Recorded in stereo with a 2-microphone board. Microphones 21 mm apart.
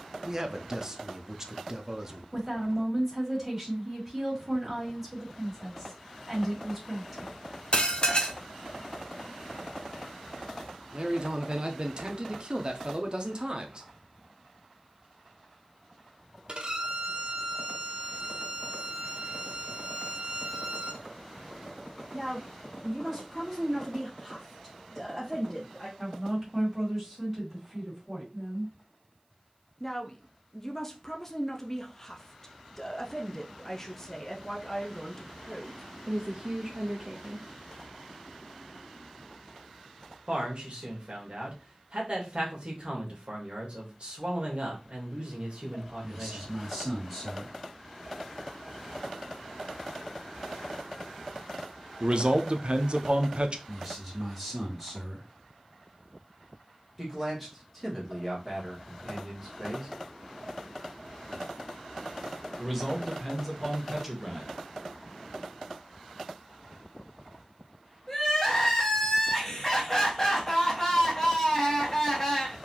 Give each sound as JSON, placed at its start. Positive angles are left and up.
{"t": 0.2, "sound": "a man speaking", "side_deg": -20, "distance_m": 0.5}
{"t": 2.3, "sound": "a woman speaking", "side_deg": -10, "distance_m": 2.0}
{"t": 7.7, "sound": "dishes clattering", "side_deg": 45, "distance_m": 0.5}
{"t": 10.9, "sound": "a man speaking", "side_deg": -45, "distance_m": 0.6}
{"t": 16.5, "sound": "a violin", "side_deg": -45, "distance_m": 0.6}
{"t": 22.1, "sound": "a woman speaking", "side_deg": -5, "distance_m": 1.2}
{"t": 26.0, "sound": "a woman speaking", "side_deg": -5, "distance_m": 2.0}
{"t": 29.8, "sound": "a woman speaking", "side_deg": 15, "distance_m": 0.5}
{"t": 36.1, "sound": "a woman speaking", "side_deg": -25, "distance_m": 0.5}
{"t": 40.3, "sound": "a man speaking", "side_deg": -50, "distance_m": 1.4}
{"t": 46.0, "sound": "a man speaking", "side_deg": 0, "distance_m": 2.0}
{"t": 52.0, "sound": "a man speaking", "side_deg": -50, "distance_m": 0.5}
{"t": 53.7, "sound": "a man speaking", "side_deg": 0, "distance_m": 2.5}
{"t": 57.0, "sound": "a man speaking", "side_deg": 5, "distance_m": 1.6}
{"t": 62.6, "sound": "a man speaking", "side_deg": -5, "distance_m": 1.1}
{"t": 68.1, "sound": "crying", "side_deg": 20, "distance_m": 1.0}